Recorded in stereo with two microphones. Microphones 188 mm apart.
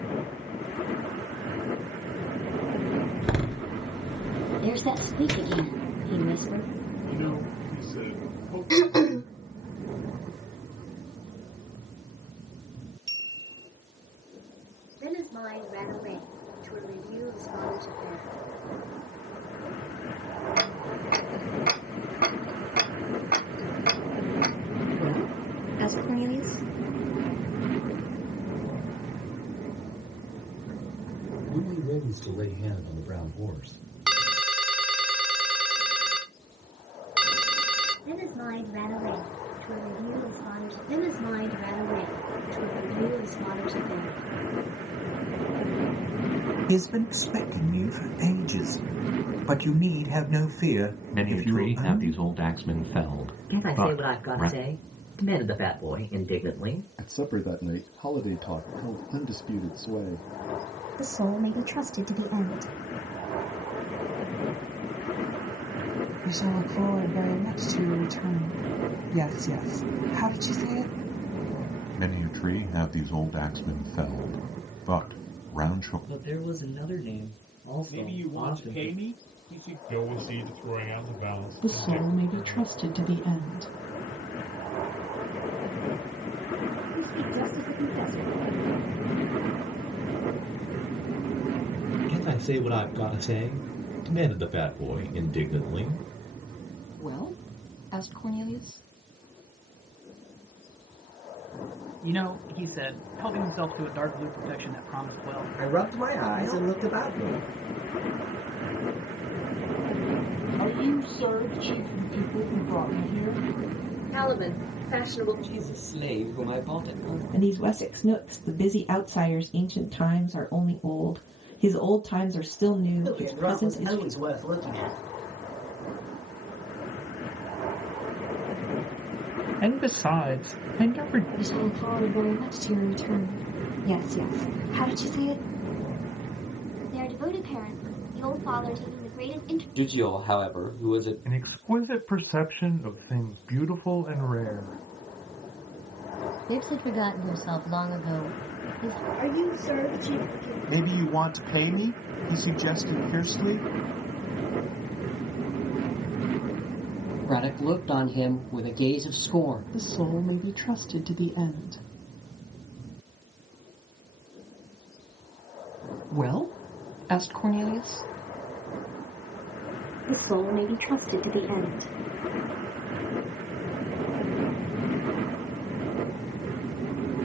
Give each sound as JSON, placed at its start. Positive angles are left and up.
{"t": 3.2, "sound": "a door slam", "side_deg": 5, "distance_m": 2.5}
{"t": 4.6, "sound": "a woman speaking", "side_deg": -25, "distance_m": 2.0}
{"t": 7.0, "sound": "a man speaking", "side_deg": 20, "distance_m": 3.5}
{"t": 8.7, "sound": "throat clearing", "side_deg": 20, "distance_m": 1.2}
{"t": 13.1, "sound": "a clink", "side_deg": -75, "distance_m": 3.0}
{"t": 15.0, "sound": "a woman speaking", "side_deg": -60, "distance_m": 3.0}
{"t": 20.6, "sound": "ticking", "side_deg": -55, "distance_m": 1.0}
{"t": 24.9, "sound": "a woman speaking", "side_deg": -45, "distance_m": 2.5}
{"t": 31.5, "sound": "a man speaking", "side_deg": 10, "distance_m": 3.5}
{"t": 34.1, "sound": "a ringtone", "side_deg": -5, "distance_m": 0.7}
{"t": 38.0, "sound": "a woman speaking", "side_deg": -65, "distance_m": 2.5}
{"t": 40.9, "sound": "a woman speaking", "side_deg": -60, "distance_m": 2.5}
{"t": 46.7, "sound": "a man speaking", "side_deg": -15, "distance_m": 1.1}
{"t": 51.1, "sound": "a man speaking", "side_deg": 5, "distance_m": 1.3}
{"t": 53.5, "sound": "a man speaking", "side_deg": 10, "distance_m": 3.0}
{"t": 57.0, "sound": "a man speaking", "side_deg": 20, "distance_m": 1.1}
{"t": 61.0, "sound": "a woman speaking", "side_deg": -20, "distance_m": 1.0}
{"t": 66.2, "sound": "a woman speaking", "side_deg": -20, "distance_m": 1.2}
{"t": 72.0, "sound": "a man speaking", "side_deg": 20, "distance_m": 1.0}
{"t": 76.1, "sound": "a man speaking", "side_deg": 50, "distance_m": 3.0}
{"t": 77.9, "sound": "a man speaking", "side_deg": 25, "distance_m": 3.0}
{"t": 79.9, "sound": "a man speaking", "side_deg": 40, "distance_m": 1.8}
{"t": 81.6, "sound": "a woman speaking", "side_deg": 25, "distance_m": 1.5}
{"t": 86.9, "sound": "a woman speaking", "side_deg": -45, "distance_m": 1.4}
{"t": 92.1, "sound": "a man speaking", "side_deg": -35, "distance_m": 2.5}
{"t": 97.0, "sound": "a woman speaking", "side_deg": 25, "distance_m": 1.9}
{"t": 102.0, "sound": "a man speaking", "side_deg": -10, "distance_m": 0.9}
{"t": 105.6, "sound": "a man speaking", "side_deg": 15, "distance_m": 2.5}
{"t": 110.6, "sound": "a woman speaking", "side_deg": 30, "distance_m": 1.5}
{"t": 114.1, "sound": "a woman speaking", "side_deg": 15, "distance_m": 3.5}
{"t": 115.4, "sound": "a man speaking", "side_deg": -30, "distance_m": 1.9}
{"t": 117.3, "sound": "a woman speaking", "side_deg": 30, "distance_m": 1.4}
{"t": 123.0, "sound": "a man speaking", "side_deg": -20, "distance_m": 2.5}
{"t": 129.6, "sound": "a woman speaking", "side_deg": 5, "distance_m": 1.1}
{"t": 131.4, "sound": "a woman speaking", "side_deg": 20, "distance_m": 1.5}
{"t": 136.9, "sound": "a woman speaking", "side_deg": -5, "distance_m": 1.4}
{"t": 139.8, "sound": "a man speaking", "side_deg": 25, "distance_m": 1.5}
{"t": 141.2, "sound": "a man speaking", "side_deg": 10, "distance_m": 1.1}
{"t": 146.5, "sound": "a woman speaking", "side_deg": 25, "distance_m": 1.0}
{"t": 149.2, "sound": "a woman speaking", "side_deg": 40, "distance_m": 3.0}
{"t": 150.7, "sound": "a man speaking", "side_deg": 20, "distance_m": 1.0}
{"t": 157.3, "sound": "a man speaking", "side_deg": 20, "distance_m": 1.3}
{"t": 159.7, "sound": "a woman speaking", "side_deg": 20, "distance_m": 1.1}
{"t": 166.1, "sound": "a woman speaking", "side_deg": -5, "distance_m": 1.7}
{"t": 170.1, "sound": "a woman speaking", "side_deg": -5, "distance_m": 1.5}